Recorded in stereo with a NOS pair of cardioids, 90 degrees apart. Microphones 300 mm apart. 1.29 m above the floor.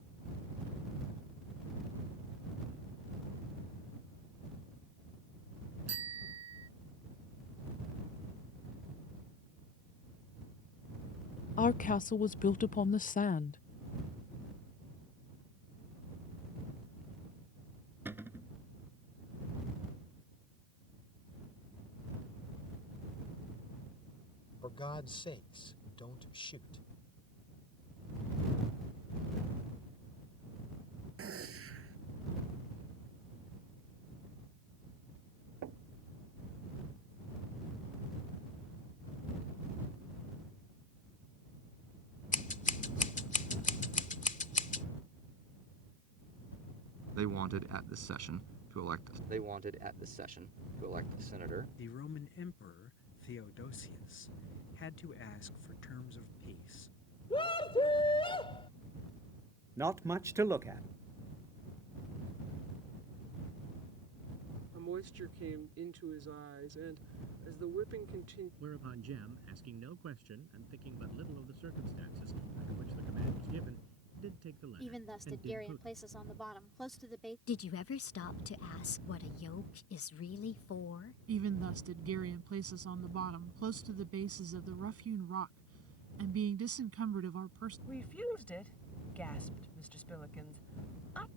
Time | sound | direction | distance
5.9 | a bicycle bell | 55° right | ?
11.6 | a woman speaking | 25° left | ?
18.1 | a cupboard door | 5° right | ?
24.6 | a man speaking | 15° left | ?
31.2 | a gunshot | 45° right | ?
35.6 | knocking | 65° right | ?
42.3 | scissors | 25° left | ?
47.1 | a man speaking | 55° right | ?
49.3 | a man speaking | 30° right | ?
51.8 | a man speaking | 45° left | ?
57.3 | a scream | 20° left | ?
59.8 | a man speaking | 10° right | ?
64.7 | a woman speaking | 50° right | ?
68.6 | a man speaking | 55° right | ?
74.8 | a woman speaking | straight ahead | ?
77.5 | a woman speaking | 50° left | ?
81.3 | a woman speaking | 50° right | ?
87.9 | a woman speaking | 5° left | ?